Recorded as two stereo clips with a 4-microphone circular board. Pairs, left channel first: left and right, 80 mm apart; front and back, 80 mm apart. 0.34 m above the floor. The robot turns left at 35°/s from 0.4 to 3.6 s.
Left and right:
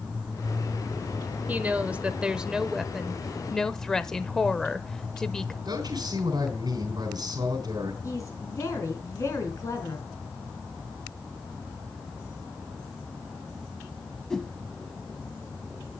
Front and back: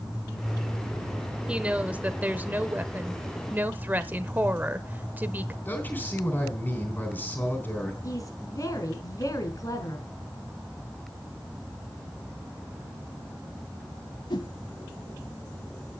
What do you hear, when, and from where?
1.5 s a woman speaking: 125° right, 0.8 m; by 5.5 s 160° left, 0.8 m
5.7 s a man speaking: 65° right, 3.5 m
8.0 s a woman speaking: 40° left, 4 m
14.3 s a whoosh: 5° left, 0.7 m